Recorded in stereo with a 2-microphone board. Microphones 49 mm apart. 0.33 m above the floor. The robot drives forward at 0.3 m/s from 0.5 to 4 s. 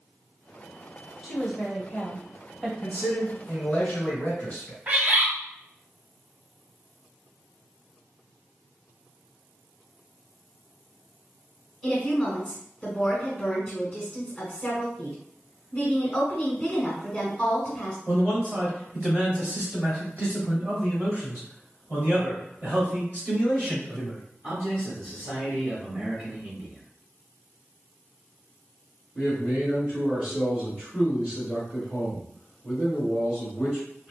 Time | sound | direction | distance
1.2 | a woman speaking | centre (ahead or behind) | 1.1 m
2.8 | a man speaking | 30° left (ahead or behind) | 1.8 m
4.9 | a bird | 30° right (ahead or behind) | 0.8 m
11.8 | a woman speaking | 10° left (ahead or behind) | 0.9 m
18.1 | a man speaking | 30° right (ahead or behind) | 1.6 m
24.4 | a man speaking | 35° right (ahead or behind) | 1.9 m
29.1 | a man speaking | 10° right (ahead or behind) | 1.4 m